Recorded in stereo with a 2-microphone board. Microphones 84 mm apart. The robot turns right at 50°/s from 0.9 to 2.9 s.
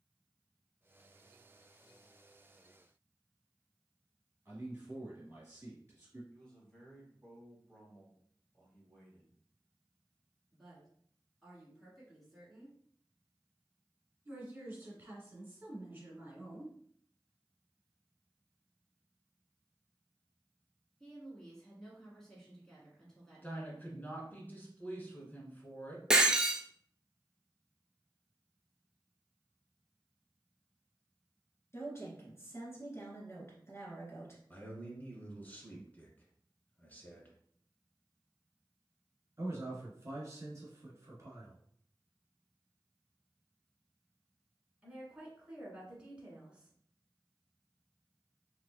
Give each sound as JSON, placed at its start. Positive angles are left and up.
{"t": 4.5, "sound": "a man speaking", "side_deg": -25, "distance_m": 1.9}
{"t": 6.3, "sound": "a man speaking", "side_deg": 10, "distance_m": 1.9}
{"t": 10.5, "sound": "a woman speaking", "side_deg": 0, "distance_m": 1.9}
{"t": 14.2, "sound": "a woman speaking", "side_deg": -30, "distance_m": 1.7}
{"t": 21.0, "sound": "a woman speaking", "side_deg": 5, "distance_m": 1.7}
{"t": 23.4, "sound": "a woman speaking", "side_deg": 20, "distance_m": 1.3}
{"t": 26.1, "sound": "breaking glass", "side_deg": -10, "distance_m": 0.6}
{"t": 31.7, "sound": "a woman speaking", "side_deg": 35, "distance_m": 1.7}
{"t": 34.5, "sound": "a man speaking", "side_deg": 20, "distance_m": 1.3}
{"t": 39.4, "sound": "a man speaking", "side_deg": -40, "distance_m": 1.3}
{"t": 44.8, "sound": "a woman speaking", "side_deg": -15, "distance_m": 1.2}